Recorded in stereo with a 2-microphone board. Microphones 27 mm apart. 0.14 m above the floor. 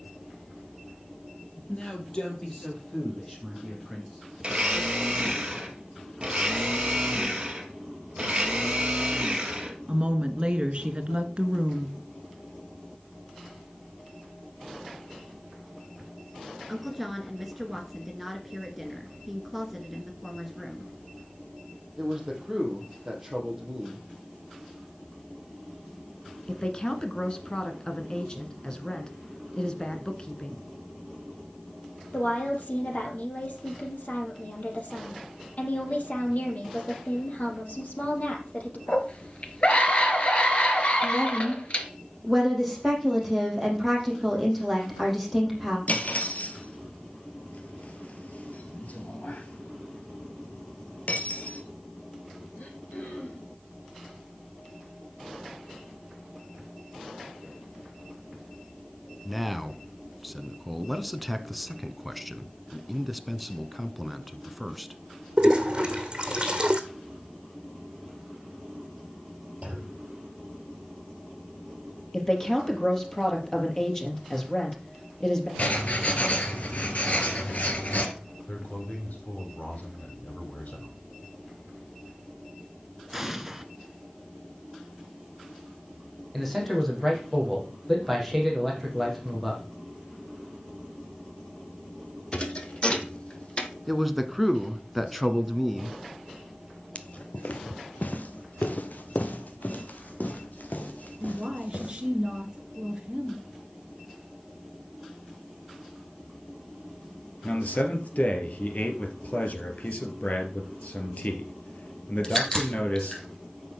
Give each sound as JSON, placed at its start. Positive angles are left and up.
{"t": 1.6, "sound": "a man speaking", "side_deg": 35, "distance_m": 3.0}
{"t": 4.4, "sound": "a blender", "side_deg": -35, "distance_m": 3.0}
{"t": 9.9, "sound": "a woman speaking", "side_deg": -45, "distance_m": 1.7}
{"t": 16.7, "sound": "a woman speaking", "side_deg": 0, "distance_m": 1.9}
{"t": 22.0, "sound": "a man speaking", "side_deg": -15, "distance_m": 4.0}
{"t": 26.5, "sound": "a woman speaking", "side_deg": 25, "distance_m": 1.4}
{"t": 32.1, "sound": "a woman speaking", "side_deg": 65, "distance_m": 4.0}
{"t": 38.9, "sound": "a scream", "side_deg": 50, "distance_m": 2.5}
{"t": 41.0, "sound": "a woman speaking", "side_deg": 0, "distance_m": 5.5}
{"t": 45.9, "sound": "cutlery clinking", "side_deg": 55, "distance_m": 2.0}
{"t": 52.6, "sound": "throat clearing", "side_deg": 75, "distance_m": 5.0}
{"t": 59.2, "sound": "a man speaking", "side_deg": 0, "distance_m": 1.0}
{"t": 65.4, "sound": "a toilet flushing", "side_deg": -35, "distance_m": 1.6}
{"t": 69.6, "sound": "a clunk", "side_deg": -45, "distance_m": 5.5}
{"t": 72.1, "sound": "a woman speaking", "side_deg": 25, "distance_m": 3.0}
{"t": 75.6, "sound": "writing", "side_deg": 55, "distance_m": 3.0}
{"t": 78.5, "sound": "a man speaking", "side_deg": 75, "distance_m": 6.0}
{"t": 83.1, "sound": "an explosion", "side_deg": -15, "distance_m": 1.2}
{"t": 86.3, "sound": "a man speaking", "side_deg": 0, "distance_m": 5.0}
{"t": 92.3, "sound": "a thud", "side_deg": 40, "distance_m": 1.6}
{"t": 93.9, "sound": "a man speaking", "side_deg": 0, "distance_m": 1.3}
{"t": 97.0, "sound": "footsteps", "side_deg": 45, "distance_m": 0.6}
{"t": 101.2, "sound": "a woman speaking", "side_deg": -30, "distance_m": 1.8}
{"t": 107.4, "sound": "a man speaking", "side_deg": 60, "distance_m": 3.0}
{"t": 112.2, "sound": "a crack", "side_deg": 20, "distance_m": 4.0}